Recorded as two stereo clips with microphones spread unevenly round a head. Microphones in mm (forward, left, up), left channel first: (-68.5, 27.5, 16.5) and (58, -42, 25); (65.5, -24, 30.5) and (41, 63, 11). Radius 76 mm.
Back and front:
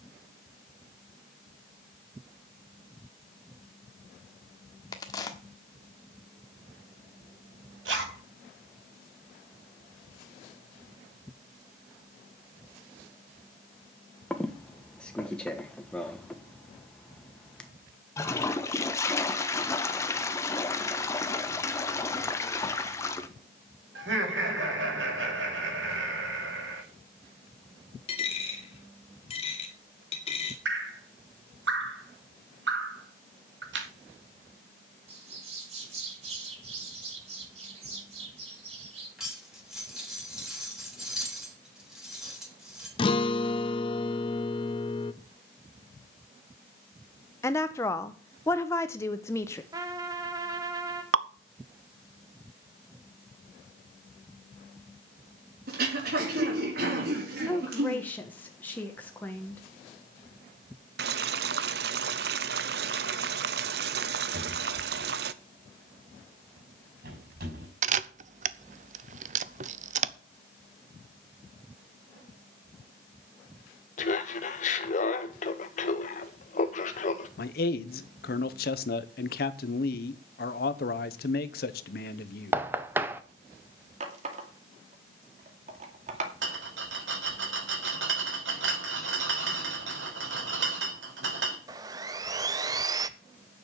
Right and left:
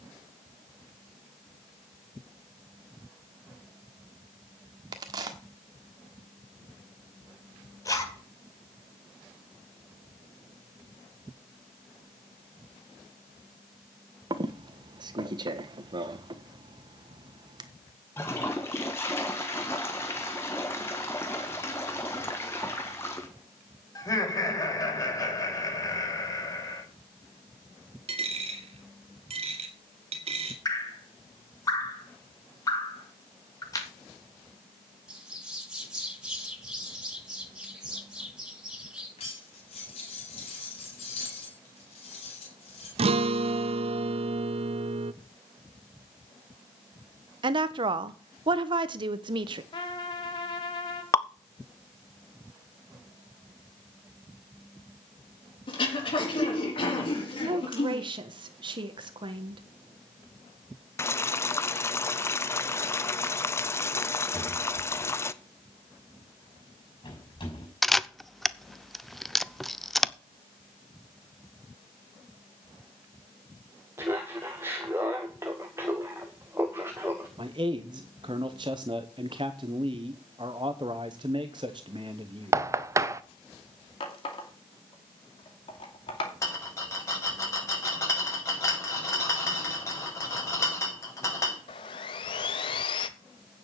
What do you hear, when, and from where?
4.9 s a crack: 105° left, 1.4 m
7.8 s a zipper: 25° right, 7.5 m
14.3 s a squeak: 65° left, 1.2 m
18.2 s a toilet flushing: 135° right, 1.1 m
23.9 s laughter: 25° right, 7 m
28.1 s a dropped coin: 100° left, 2 m
30.6 s dripping: 25° right, 7 m
33.7 s a camera shutter: 25° right, 3 m
35.1 s a bird: 25° left, 6.5 m
39.2 s cutlery clinking: 115° right, 3.5 m
43.0 s a guitar: 90° left, 0.5 m
47.4 s a woman speaking: 80° left, 1.0 m
49.7 s a trumpet: 90° right, 1.4 m
51.1 s dripping: 20° right, 0.8 m
55.7 s throat clearing: 50° right, 4.5 m
57.5 s a woman speaking: 70° left, 1.3 m
61.0 s boiling: 20° right, 0.7 m
64.3 s a cupboard door: 50° right, 5.5 m
67.8 s a camera shutter: 5° left, 0.6 m
74.0 s laughter: 175° right, 0.9 m
77.4 s a man speaking: 170° left, 1.0 m
82.5 s knocking: 45° left, 0.8 m
84.0 s a running tap: 65° right, 2.5 m
86.4 s a rattle: 20° right, 5.5 m
91.7 s sawing: 90° right, 0.6 m